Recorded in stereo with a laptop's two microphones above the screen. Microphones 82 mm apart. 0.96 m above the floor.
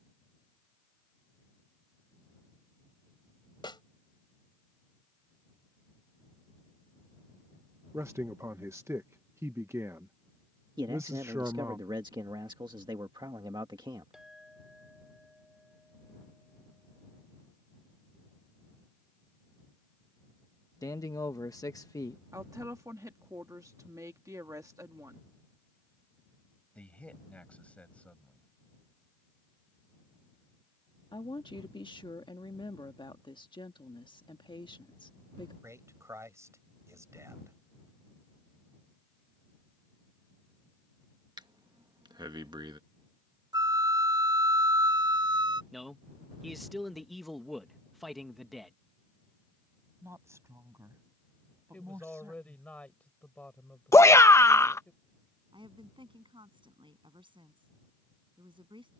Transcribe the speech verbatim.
Resting upon his stick, he began. He had Missus accidentally Sharma discovered the Redskin rascals as they were prowling about the camp. Standing over six feet. I'll telephone headquarters to make the arrest at one. They hit, Naxa said suddenly. I want you to be sure and remember about this gentleness and patience. The great Christ is dead. Heavy breathing. No, he is still in the evil wood, fighting the dead. Not stronger. It was already night at the bottom of the... Booyah! I have been thinking constantly ever since. There was a brief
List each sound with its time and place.
3.6 s a snare drum: 70° left (ahead or behind)
7.9 s a man speaking: 35° right (ahead or behind)
10.8 s a man speaking: 65° right (ahead or behind)
14.1 s a clink: 5° right (ahead or behind)
20.8 s a man speaking: 45° left (ahead or behind)
22.3 s a woman speaking: 40° right (ahead or behind)
26.8 s a man speaking: 15° left (ahead or behind)
31.1 s a woman speaking: 75° left (ahead or behind)
35.6 s a man speaking: 35° right (ahead or behind)
41.4 s breathing: 65° right (ahead or behind)
43.5 s a flute: 55° right (ahead or behind)
45.7 s a man speaking: centre (ahead or behind)
50.0 s a woman speaking: 35° right (ahead or behind)
51.7 s a man speaking: 15° left (ahead or behind)
53.9 s a shout: 35° left (ahead or behind)
55.5 s a woman speaking: 85° right